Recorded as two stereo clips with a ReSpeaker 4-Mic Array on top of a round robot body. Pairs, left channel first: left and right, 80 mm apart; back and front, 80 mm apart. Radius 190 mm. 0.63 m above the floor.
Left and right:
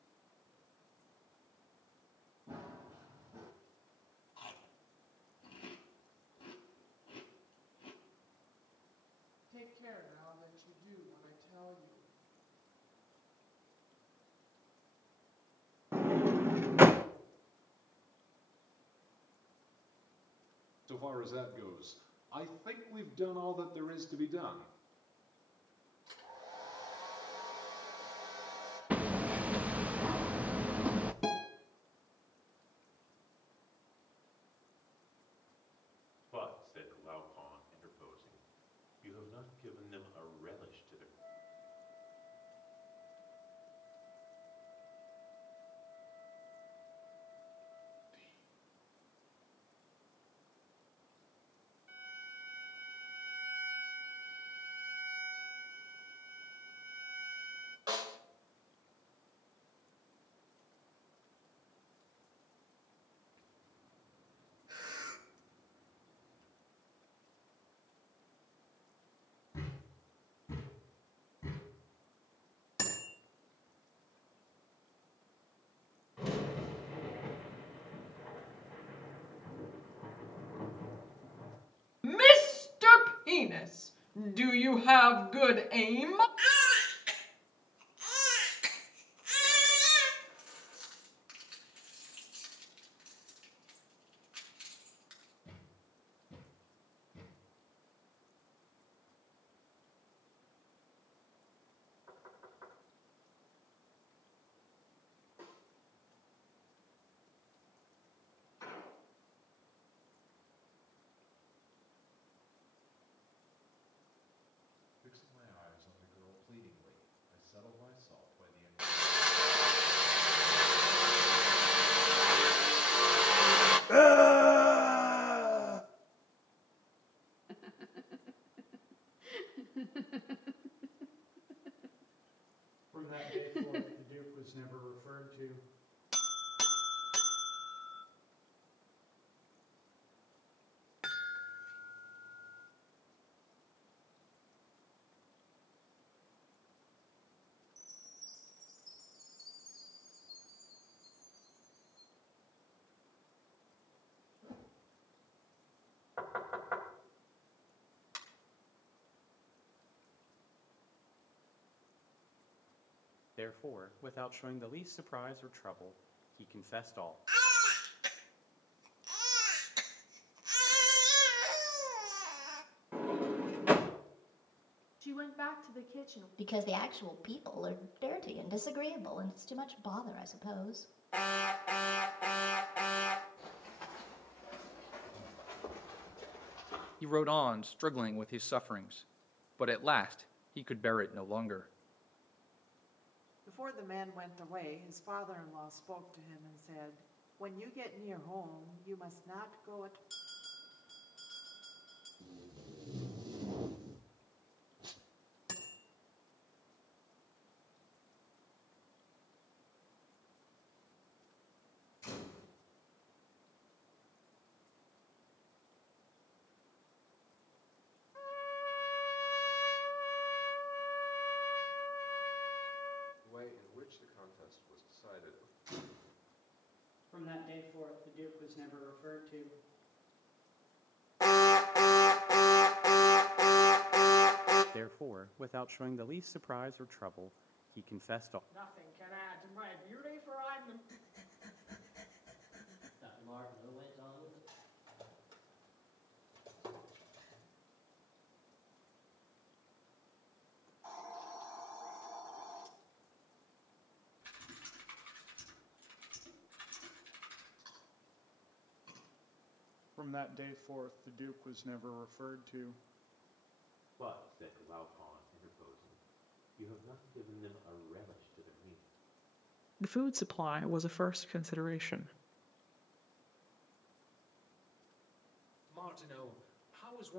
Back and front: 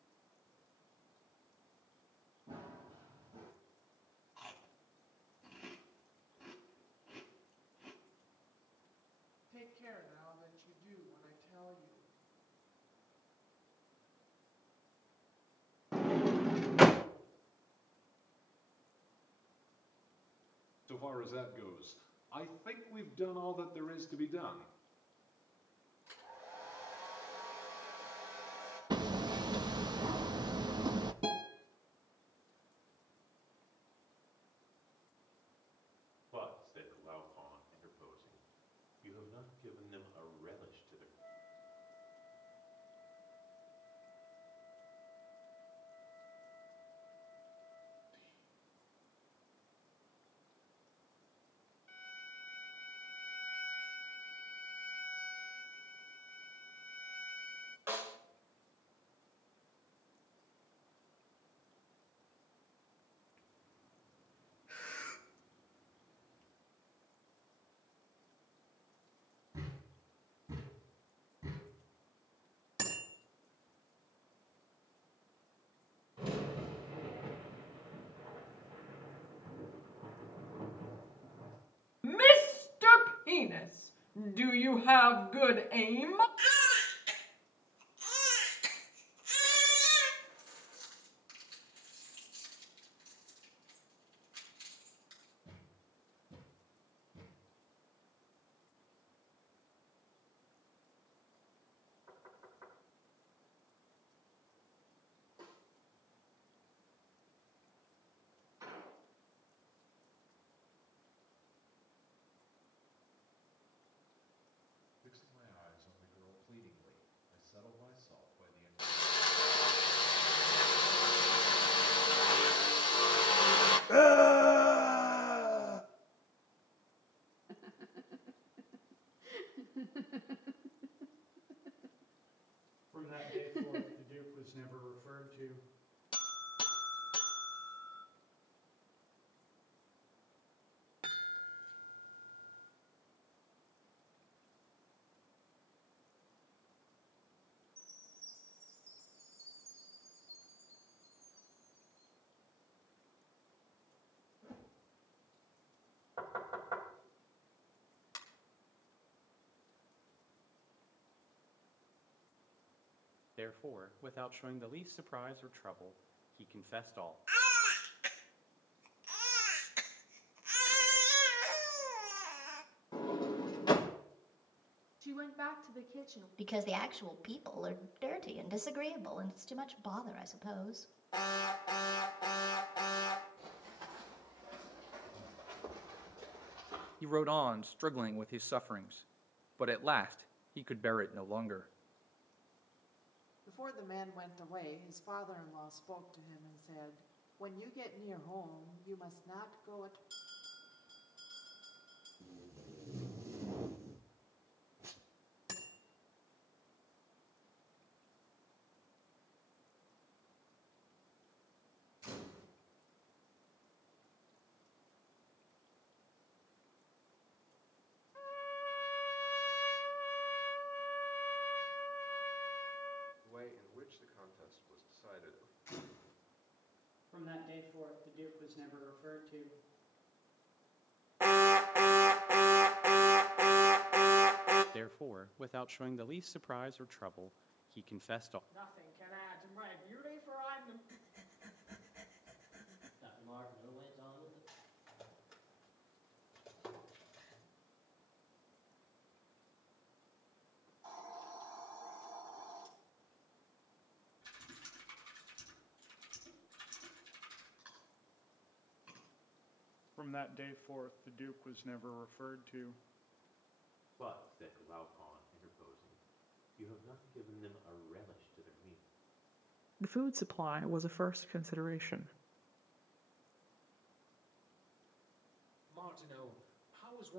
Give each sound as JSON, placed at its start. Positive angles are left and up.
{"t": 2.5, "sound": "running footsteps", "azimuth_deg": -35, "distance_m": 3.5}
{"t": 4.4, "sound": "chewing", "azimuth_deg": 85, "distance_m": 1.4}
{"t": 9.5, "sound": "a woman speaking", "azimuth_deg": -60, "distance_m": 10.0}
{"t": 15.9, "sound": "a sliding door", "azimuth_deg": -85, "distance_m": 1.0}
{"t": 20.9, "sound": "a man speaking", "azimuth_deg": -115, "distance_m": 2.0}
{"t": 26.1, "sound": "a hair dryer", "azimuth_deg": -60, "distance_m": 9.5}
{"t": 28.9, "sound": "hammering", "azimuth_deg": -20, "distance_m": 0.8}
{"t": 31.2, "sound": "a guitar", "azimuth_deg": 0, "distance_m": 3.0}
{"t": 36.3, "sound": "a man speaking", "azimuth_deg": 5, "distance_m": 5.0}
{"t": 41.2, "sound": "a flute", "azimuth_deg": -75, "distance_m": 5.0}
{"t": 48.1, "sound": "whispering", "azimuth_deg": -10, "distance_m": 4.5}
{"t": 51.9, "sound": "a violin", "azimuth_deg": -130, "distance_m": 1.1}
{"t": 57.9, "sound": "a snare drum", "azimuth_deg": -60, "distance_m": 3.5}
{"t": 63.4, "sound": "breathing", "azimuth_deg": -105, "distance_m": 1.7}
{"t": 69.5, "sound": "a thud", "azimuth_deg": 40, "distance_m": 10.0}
{"t": 72.8, "sound": "a bicycle bell", "azimuth_deg": 35, "distance_m": 5.5}
{"t": 76.2, "sound": "a crack", "azimuth_deg": 0, "distance_m": 8.0}
{"t": 82.0, "sound": "a shout", "azimuth_deg": 165, "distance_m": 1.0}
{"t": 86.4, "sound": "a baby crying", "azimuth_deg": -15, "distance_m": 3.5}
{"t": 90.2, "sound": "keys jangling", "azimuth_deg": -10, "distance_m": 5.5}
{"t": 95.5, "sound": "a thud", "azimuth_deg": 10, "distance_m": 7.0}
{"t": 102.1, "sound": "knocking", "azimuth_deg": -40, "distance_m": 5.5}
{"t": 105.4, "sound": "a snare drum", "azimuth_deg": -25, "distance_m": 6.5}
{"t": 108.6, "sound": "an explosion", "azimuth_deg": 40, "distance_m": 9.0}
{"t": 115.0, "sound": "a man speaking", "azimuth_deg": -25, "distance_m": 6.5}
{"t": 118.8, "sound": "sawing", "azimuth_deg": -165, "distance_m": 1.0}
{"t": 123.9, "sound": "a shout", "azimuth_deg": 150, "distance_m": 1.0}
{"t": 127.5, "sound": "laughter", "azimuth_deg": -20, "distance_m": 1.6}
{"t": 132.9, "sound": "a man speaking", "azimuth_deg": -45, "distance_m": 7.5}
{"t": 136.1, "sound": "a buzzer", "azimuth_deg": -175, "distance_m": 1.4}
{"t": 141.0, "sound": "a chime", "azimuth_deg": -5, "distance_m": 0.6}
{"t": 147.8, "sound": "a chime", "azimuth_deg": -50, "distance_m": 4.5}
{"t": 154.4, "sound": "a whoosh", "azimuth_deg": -60, "distance_m": 8.5}
{"t": 156.2, "sound": "knocking", "azimuth_deg": -20, "distance_m": 4.0}
{"t": 158.2, "sound": "a ringtone", "azimuth_deg": -135, "distance_m": 1.9}
{"t": 163.4, "sound": "a man speaking", "azimuth_deg": 50, "distance_m": 1.2}
{"t": 167.3, "sound": "a baby crying", "azimuth_deg": -60, "distance_m": 1.4}
{"t": 172.9, "sound": "a sliding door", "azimuth_deg": -155, "distance_m": 1.6}
{"t": 175.0, "sound": "a woman speaking", "azimuth_deg": 40, "distance_m": 2.5}
{"t": 176.4, "sound": "a woman speaking", "azimuth_deg": 80, "distance_m": 2.0}
{"t": 181.1, "sound": "an alarm", "azimuth_deg": 165, "distance_m": 1.9}
{"t": 183.4, "sound": "running footsteps", "azimuth_deg": 15, "distance_m": 5.0}
{"t": 187.0, "sound": "a man speaking", "azimuth_deg": 35, "distance_m": 0.6}
{"t": 193.5, "sound": "a woman speaking", "azimuth_deg": -145, "distance_m": 1.9}
{"t": 200.1, "sound": "a bell", "azimuth_deg": 0, "distance_m": 8.5}
{"t": 202.2, "sound": "tape being pulled", "azimuth_deg": -55, "distance_m": 0.7}
{"t": 205.5, "sound": "a bicycle bell", "azimuth_deg": 50, "distance_m": 3.0}
{"t": 212.0, "sound": "a camera shutter", "azimuth_deg": 40, "distance_m": 4.5}
{"t": 218.2, "sound": "a trumpet", "azimuth_deg": 130, "distance_m": 1.3}
{"t": 223.2, "sound": "a man speaking", "azimuth_deg": 65, "distance_m": 2.5}
{"t": 225.7, "sound": "a camera shutter", "azimuth_deg": -120, "distance_m": 2.0}
{"t": 227.1, "sound": "a man speaking", "azimuth_deg": 20, "distance_m": 5.5}
{"t": 231.2, "sound": "an alarm", "azimuth_deg": 55, "distance_m": 1.2}
{"t": 234.7, "sound": "a man speaking", "azimuth_deg": -80, "distance_m": 0.5}
{"t": 238.5, "sound": "a woman speaking", "azimuth_deg": -25, "distance_m": 5.5}
{"t": 240.9, "sound": "breathing", "azimuth_deg": 55, "distance_m": 2.5}
{"t": 243.0, "sound": "a man speaking", "azimuth_deg": -20, "distance_m": 9.5}
{"t": 244.5, "sound": "a rattle", "azimuth_deg": -80, "distance_m": 4.5}
{"t": 250.7, "sound": "a hiss", "azimuth_deg": -25, "distance_m": 3.0}
{"t": 254.2, "sound": "typing on a keyboard", "azimuth_deg": -20, "distance_m": 8.0}
{"t": 257.6, "sound": "chewing", "azimuth_deg": -70, "distance_m": 9.5}
{"t": 260.0, "sound": "a man speaking", "azimuth_deg": -115, "distance_m": 1.0}
{"t": 264.0, "sound": "a man speaking", "azimuth_deg": -75, "distance_m": 2.5}
{"t": 269.8, "sound": "a woman speaking", "azimuth_deg": -10, "distance_m": 0.7}
{"t": 275.7, "sound": "a man speaking", "azimuth_deg": 0, "distance_m": 3.0}